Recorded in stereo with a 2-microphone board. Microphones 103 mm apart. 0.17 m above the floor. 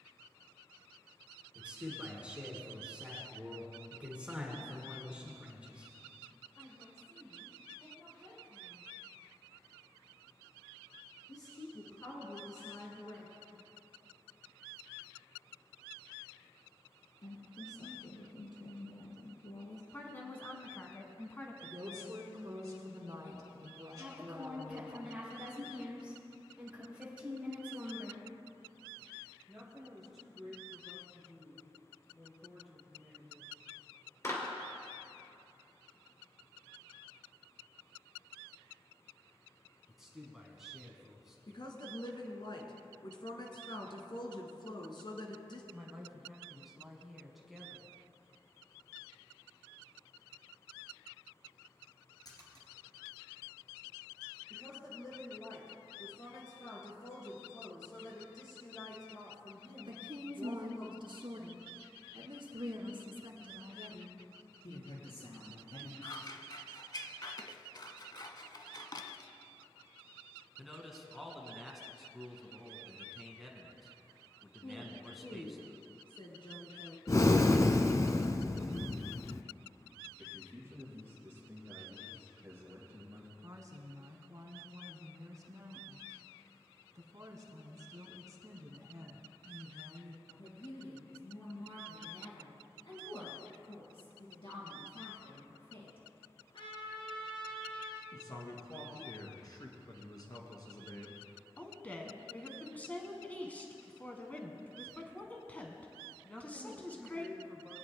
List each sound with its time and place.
1.6 s a man speaking: 10° right (ahead or behind), 2 m
6.5 s a woman speaking: 25° left (ahead or behind), 4 m
11.3 s a woman speaking: 35° left (ahead or behind), 1.7 m
17.2 s a woman speaking: 60° left (ahead or behind), 4.5 m
19.9 s a woman speaking: 20° left (ahead or behind), 1.3 m
21.6 s a woman speaking: 40° right (ahead or behind), 2.5 m
24.0 s a woman speaking: 10° right (ahead or behind), 3.5 m
29.5 s a woman speaking: centre (ahead or behind), 3.5 m
34.2 s a clap: 30° left (ahead or behind), 2 m
39.9 s a man speaking: 5° right (ahead or behind), 1.4 m
41.5 s a woman speaking: 50° left (ahead or behind), 1.5 m
45.7 s a woman speaking: centre (ahead or behind), 1.4 m
52.2 s a splash: 40° left (ahead or behind), 2 m
54.5 s a woman speaking: 35° left (ahead or behind), 3.5 m
59.9 s a woman speaking: 55° right (ahead or behind), 1.6 m
64.6 s a man speaking: 55° left (ahead or behind), 3 m
66.0 s scissors: 40° left (ahead or behind), 0.6 m
70.6 s a man speaking: centre (ahead or behind), 1.3 m
74.6 s a woman speaking: 50° left (ahead or behind), 1.9 m
77.1 s breathing: 35° left (ahead or behind), 0.5 m
80.2 s a man speaking: 20° right (ahead or behind), 3.5 m
83.4 s a woman speaking: 35° right (ahead or behind), 1.3 m
90.3 s a woman speaking: 60° left (ahead or behind), 3 m
96.5 s a trumpet: 55° left (ahead or behind), 2.0 m
98.1 s a man speaking: 40° left (ahead or behind), 1.7 m
101.6 s a woman speaking: 15° left (ahead or behind), 1.3 m
106.2 s a woman speaking: 10° left (ahead or behind), 1.4 m